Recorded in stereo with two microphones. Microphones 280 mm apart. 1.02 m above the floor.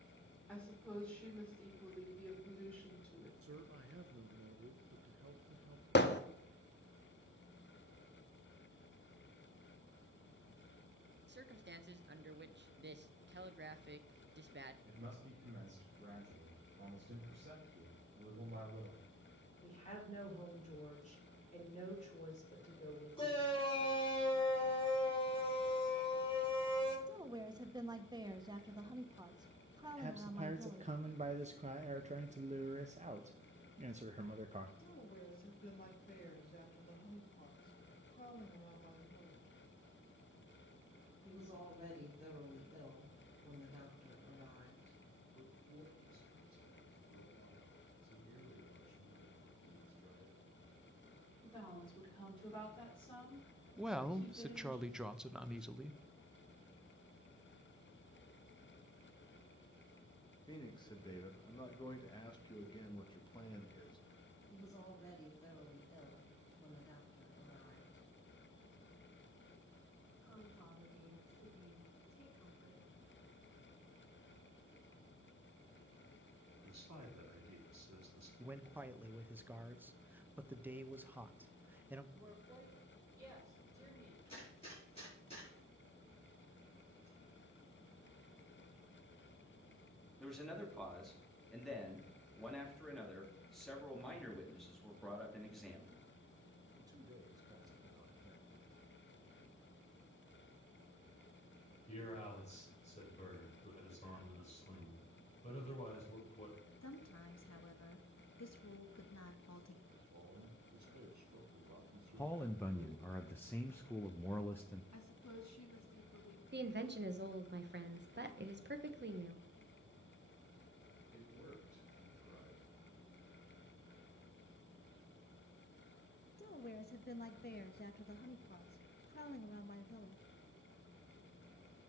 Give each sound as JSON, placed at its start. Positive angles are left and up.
{"t": 0.5, "sound": "a woman speaking", "side_deg": 5, "distance_m": 3.0}
{"t": 3.4, "sound": "a man speaking", "side_deg": -55, "distance_m": 0.9}
{"t": 6.0, "sound": "hammering", "side_deg": 40, "distance_m": 0.7}
{"t": 11.3, "sound": "a man speaking", "side_deg": -40, "distance_m": 0.7}
{"t": 14.8, "sound": "a man speaking", "side_deg": -40, "distance_m": 1.8}
{"t": 19.6, "sound": "a woman speaking", "side_deg": 25, "distance_m": 3.0}
{"t": 23.2, "sound": "a shout", "side_deg": 20, "distance_m": 3.0}
{"t": 27.1, "sound": "a woman speaking", "side_deg": -15, "distance_m": 0.9}
{"t": 30.0, "sound": "a man speaking", "side_deg": -25, "distance_m": 0.6}
{"t": 34.8, "sound": "a woman speaking", "side_deg": 30, "distance_m": 1.9}
{"t": 41.2, "sound": "a woman speaking", "side_deg": -15, "distance_m": 3.0}
{"t": 45.3, "sound": "a man speaking", "side_deg": 50, "distance_m": 6.5}
{"t": 51.4, "sound": "a woman speaking", "side_deg": 15, "distance_m": 3.5}
{"t": 53.8, "sound": "a woman speaking", "side_deg": 0, "distance_m": 0.6}
{"t": 60.5, "sound": "a man speaking", "side_deg": 15, "distance_m": 1.2}
{"t": 64.5, "sound": "a woman speaking", "side_deg": 10, "distance_m": 1.8}
{"t": 70.2, "sound": "a woman speaking", "side_deg": 20, "distance_m": 6.5}
{"t": 76.6, "sound": "a man speaking", "side_deg": -70, "distance_m": 1.9}
{"t": 78.4, "sound": "a man speaking", "side_deg": -5, "distance_m": 0.6}
{"t": 82.1, "sound": "a woman speaking", "side_deg": -10, "distance_m": 4.5}
{"t": 84.2, "sound": "a gunshot", "side_deg": 20, "distance_m": 6.0}
{"t": 90.2, "sound": "a man speaking", "side_deg": 0, "distance_m": 2.5}
{"t": 96.8, "sound": "a man speaking", "side_deg": -15, "distance_m": 1.8}
{"t": 101.9, "sound": "a man speaking", "side_deg": 25, "distance_m": 4.5}
{"t": 106.8, "sound": "a woman speaking", "side_deg": 65, "distance_m": 1.0}
{"t": 109.9, "sound": "a man speaking", "side_deg": -85, "distance_m": 1.4}
{"t": 112.2, "sound": "a man speaking", "side_deg": 10, "distance_m": 0.5}
{"t": 114.9, "sound": "a woman speaking", "side_deg": 75, "distance_m": 1.4}
{"t": 116.5, "sound": "a woman speaking", "side_deg": -40, "distance_m": 0.8}
{"t": 121.1, "sound": "a man speaking", "side_deg": 30, "distance_m": 4.5}
{"t": 126.4, "sound": "a woman speaking", "side_deg": 35, "distance_m": 0.8}